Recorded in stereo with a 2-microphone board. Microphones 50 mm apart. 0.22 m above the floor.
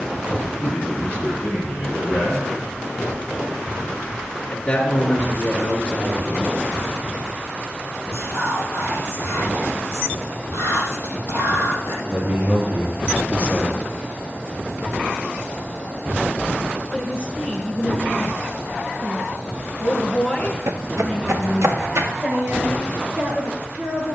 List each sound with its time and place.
0.6 s a man speaking: 35° right (ahead or behind), 3.5 m
4.5 s a man speaking: 5° left (ahead or behind), 3 m
8.1 s whispering: 55° right (ahead or behind), 6.5 m
12.1 s a man speaking: 45° right (ahead or behind), 6 m
16.9 s a woman speaking: 20° right (ahead or behind), 2.5 m
20.7 s footsteps: 80° right, 0.9 m
22.2 s a woman speaking: 50° right (ahead or behind), 3.5 m